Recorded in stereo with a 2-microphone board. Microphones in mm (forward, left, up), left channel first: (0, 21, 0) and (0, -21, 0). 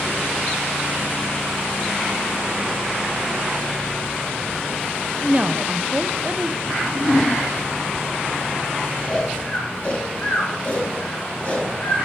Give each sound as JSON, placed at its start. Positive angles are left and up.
{"t": 5.2, "sound": "a woman speaking", "side_deg": -30, "distance_m": 0.6}
{"t": 6.7, "sound": "a whoosh", "side_deg": 40, "distance_m": 1.3}
{"t": 9.0, "sound": "snoring", "side_deg": 50, "distance_m": 5.0}